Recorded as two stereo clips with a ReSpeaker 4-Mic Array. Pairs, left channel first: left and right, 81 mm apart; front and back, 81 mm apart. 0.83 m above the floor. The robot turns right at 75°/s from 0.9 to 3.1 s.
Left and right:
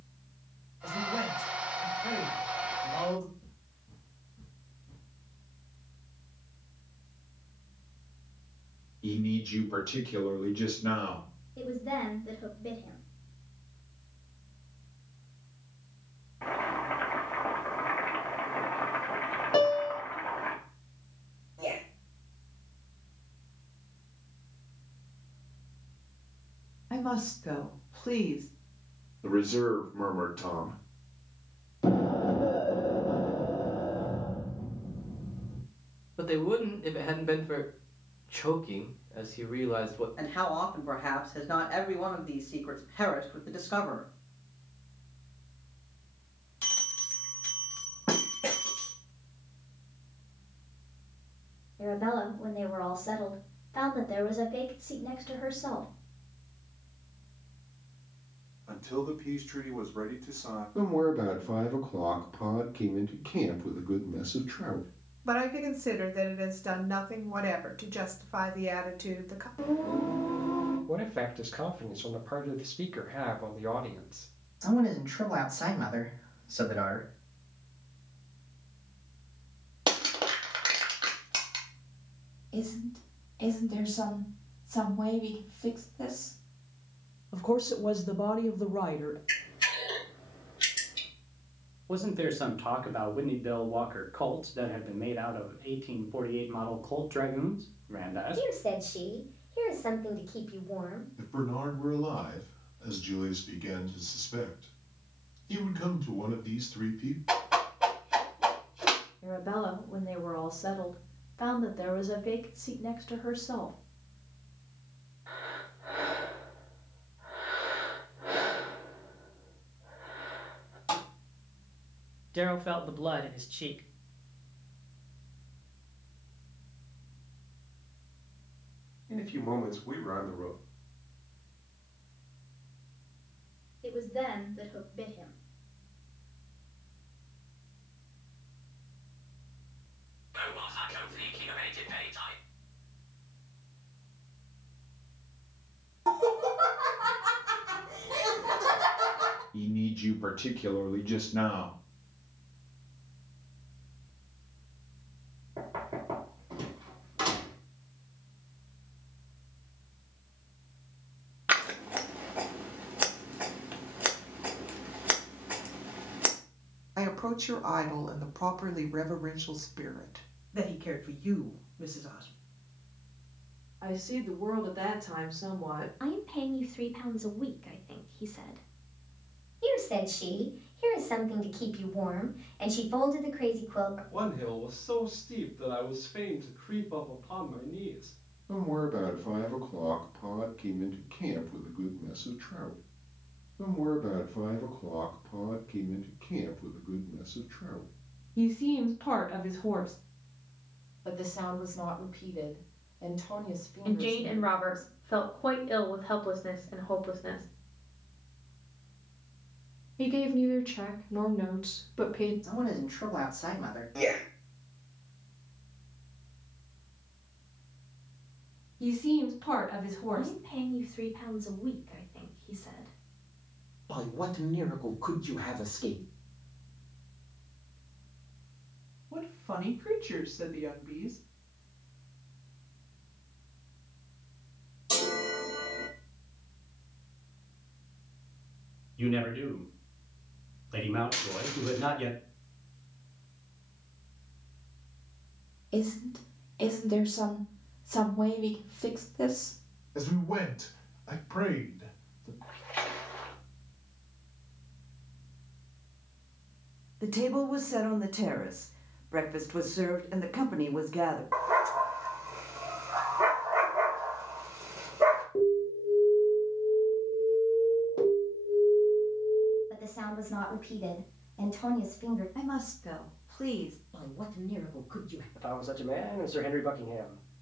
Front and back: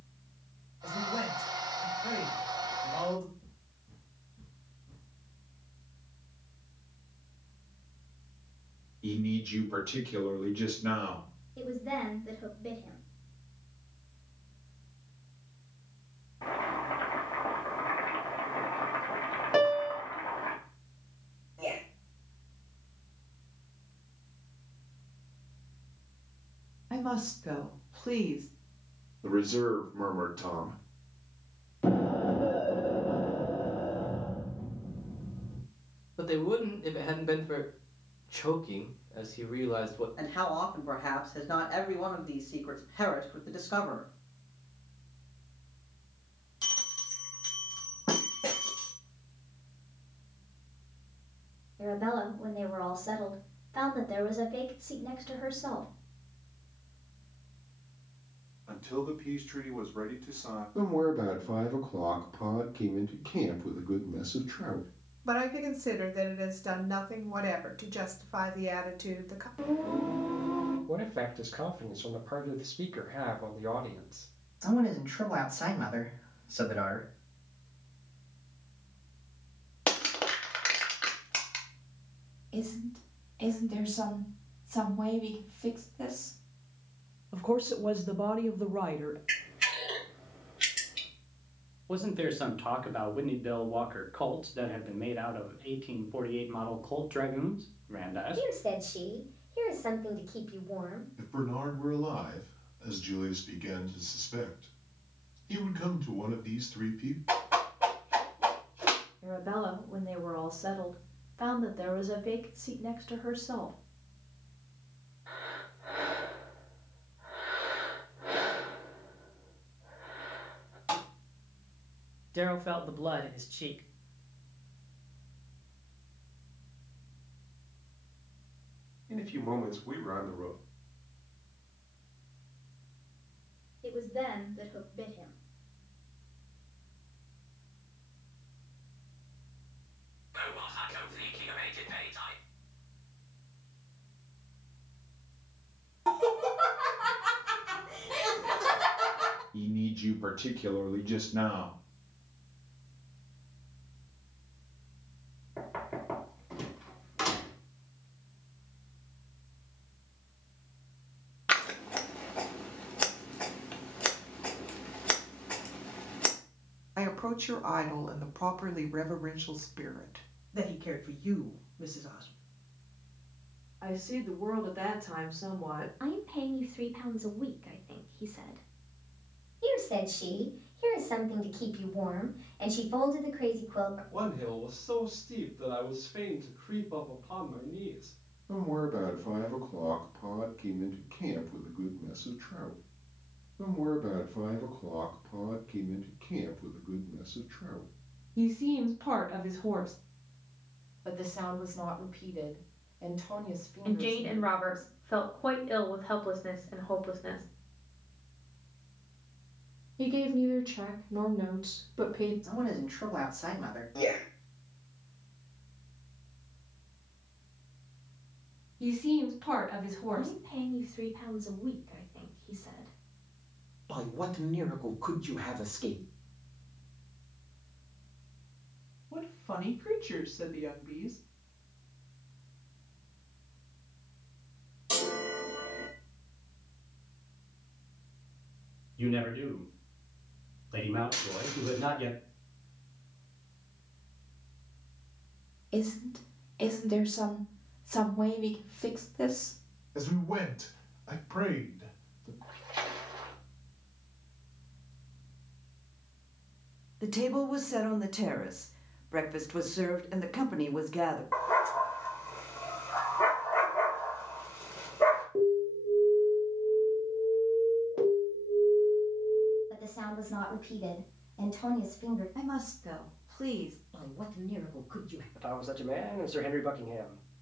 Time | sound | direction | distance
0.8 | a man speaking | 50° right | 2 m
3.4 | footsteps | 155° left | 1.2 m
9.0 | a man speaking | 125° left | 1.9 m
11.6 | a woman speaking | 95° left | 1.2 m
16.4 | boiling | 25° left | 0.9 m
19.5 | a piano | 100° left | 0.7 m
21.6 | a man speaking | 115° right | 1.4 m
26.9 | a woman speaking | 130° left | 0.5 m
29.2 | a man speaking | 170° left | 1.4 m
31.8 | an explosion | 65° left | 0.8 m
36.2 | a man speaking | 30° left | 0.7 m
40.2 | a man speaking | 35° left | 1.0 m
46.6 | a bell | 30° left | 1.1 m
51.8 | a woman speaking | 120° left | 1.9 m
58.7 | a man speaking | 120° right | 0.9 m
60.8 | a man speaking | 150° right | 1.7 m
65.2 | a woman speaking | 145° right | 0.7 m
69.6 | singing | 110° left | 0.8 m
70.9 | a man speaking | 165° right | 0.7 m
74.6 | a man speaking | 125° right | 1.5 m
79.9 | crushing | 75° right | 0.7 m
82.5 | a woman speaking | 115° left | 2.5 m
87.3 | a woman speaking | 120° left | 0.6 m
89.3 | a camera shutter | 100° left | 1.5 m
91.9 | a man speaking | 115° right | 0.7 m
98.4 | a woman speaking | 130° left | 1.7 m
101.2 | a man speaking | 110° left | 2.5 m
107.3 | a whoosh | 160° right | 0.7 m
109.2 | a woman speaking | 130° left | 0.9 m
115.3 | breathing | 130° right | 0.9 m
120.9 | a thud | 110° left | 2 m
122.3 | a man speaking | 150° right | 0.6 m
129.1 | a man speaking | 115° left | 2 m
133.8 | a woman speaking | 175° right | 1.7 m
140.3 | whispering | 140° right | 0.9 m
146.1 | laughter | 95° right | 0.5 m
149.5 | a man speaking | 145° left | 0.7 m
155.6 | knocking | 95° right | 1.2 m
161.5 | scissors | 55° right | 0.6 m
167.0 | a woman speaking | 125° right | 0.6 m
170.5 | a woman speaking | 160° right | 1.7 m
173.8 | a woman speaking | 125° right | 1.2 m
176.0 | a woman speaking | 155° left | 0.7 m
179.6 | a woman speaking | 175° right | 2 m
184.1 | a man speaking | 145° left | 1.4 m
188.5 | a man speaking | 150° right | 1.0 m
193.6 | a man speaking | 115° left | 0.7 m
198.4 | a woman speaking | 150° left | 0.6 m
201.1 | a woman speaking | 105° left | 1.6 m
203.8 | a woman speaking | 80° left | 1.3 m
210.0 | a woman speaking | 165° left | 1.1 m
212.4 | a man speaking | 105° left | 1.6 m
213.9 | a man speaking | 5° left | 0.7 m
218.8 | a woman speaking | 105° left | 2 m
220.2 | a woman speaking | 155° left | 1.7 m
223.9 | a man speaking | 100° left | 1.3 m
229.1 | a woman speaking | 50° right | 1.0 m
234.9 | a chime | 110° left | 2 m
239.0 | a man speaking | 175° right | 2 m
241.1 | a dropped coin | 170° left | 1.9 m
245.7 | a woman speaking | 80° left | 1.3 m
249.9 | a man speaking | 130° left | 1.4 m
252.4 | a splash | 155° left | 0.7 m
257.0 | a woman speaking | 105° right | 0.7 m
261.3 | a dog barking | 50° right | 0.7 m
265.4 | an alarm | 105° left | 1.4 m
269.7 | a woman speaking | 35° left | 1.5 m
272.4 | a woman speaking | 150° left | 0.7 m
273.9 | a man speaking | 110° left | 1.0 m
275.4 | a man speaking | 110° left | 1.1 m